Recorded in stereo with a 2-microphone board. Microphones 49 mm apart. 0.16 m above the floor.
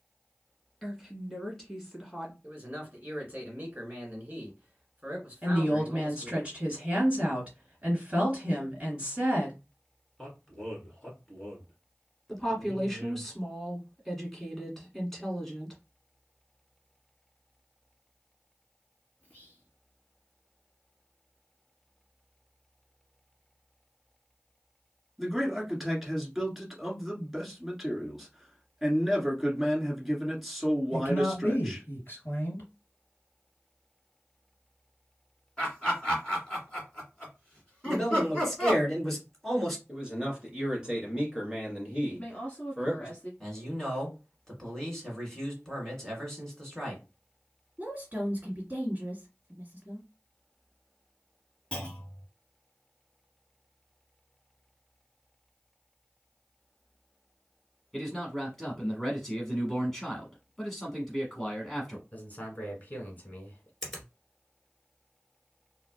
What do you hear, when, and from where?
0.8 s a woman speaking: 5° left (ahead or behind), 1.9 m
2.4 s a man speaking: 30° right (ahead or behind), 2.5 m
5.4 s a woman speaking: 20° right (ahead or behind), 2.5 m
10.2 s a man speaking: 5° left (ahead or behind), 1.7 m
12.3 s a woman speaking: 5° left (ahead or behind), 1.6 m
19.2 s whispering: 40° left (ahead or behind), 2 m
25.2 s a man speaking: 5° right (ahead or behind), 1.6 m
30.9 s a man speaking: 35° left (ahead or behind), 2.5 m
35.6 s laughter: 15° left (ahead or behind), 2 m
37.9 s a man speaking: 5° left (ahead or behind), 1.8 m
39.9 s a man speaking: 15° right (ahead or behind), 1.6 m
42.1 s a woman speaking: 30° left (ahead or behind), 1.4 m
43.4 s a man speaking: 10° left (ahead or behind), 2.0 m
47.8 s a woman speaking: 25° right (ahead or behind), 2 m
51.7 s a clunk: 20° left (ahead or behind), 1.6 m
57.9 s a man speaking: 5° left (ahead or behind), 1.0 m
62.1 s a man speaking: 35° left (ahead or behind), 1.4 m
63.8 s a finger snap: centre (ahead or behind), 2 m